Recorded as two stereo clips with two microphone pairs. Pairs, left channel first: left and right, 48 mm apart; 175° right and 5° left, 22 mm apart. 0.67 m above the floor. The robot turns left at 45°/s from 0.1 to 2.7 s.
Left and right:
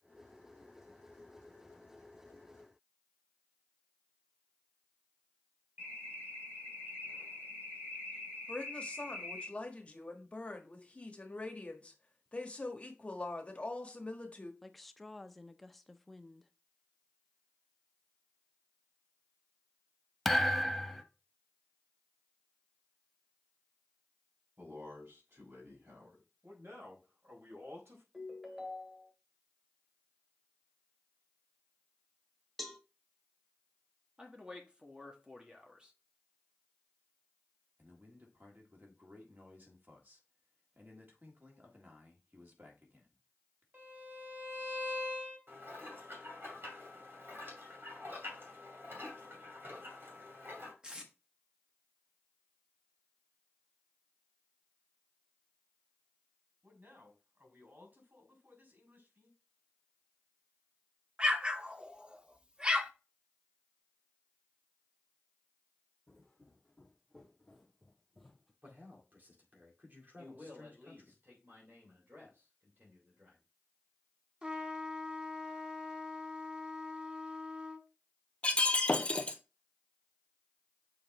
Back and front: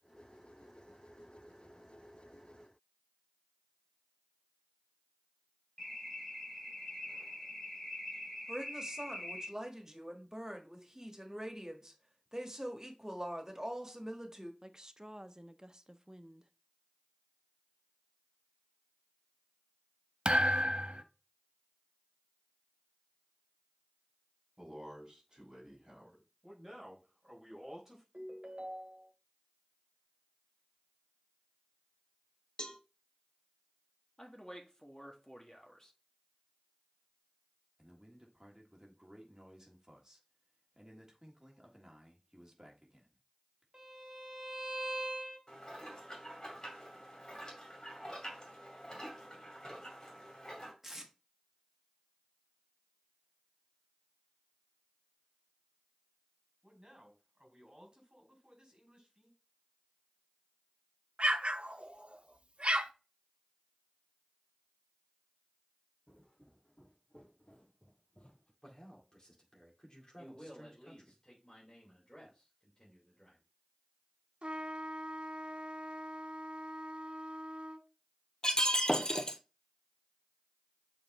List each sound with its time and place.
5.8 s an alarm: 130° right, 2 m
8.5 s a woman speaking: 45° left, 1.3 m
14.6 s a woman speaking: 10° left, 0.5 m
20.2 s a thud: 5° left, 0.7 m
24.6 s a man speaking: 65° right, 4 m
26.4 s a man speaking: 75° right, 4 m
28.1 s a ringtone: 10° right, 1.2 m
32.6 s a cowbell: 175° left, 0.7 m
34.2 s a man speaking: 145° right, 1.4 m
37.8 s a man speaking: 55° right, 1.6 m
43.7 s a violin: 45° right, 2.5 m
45.5 s dishes clattering: 125° right, 2.5 m
50.8 s tape being pulled: 50° right, 1.1 m
56.6 s a man speaking: 50° right, 4 m
61.2 s an explosion: 20° right, 0.6 m
66.1 s footsteps: 175° left, 2.5 m; by 68.5 s straight behind, 1.3 m
68.6 s a man speaking: 130° right, 2 m
70.2 s a man speaking: 120° right, 2.5 m
74.4 s a trumpet: 20° right, 1.0 m
78.4 s breaking glass: 145° left, 1.0 m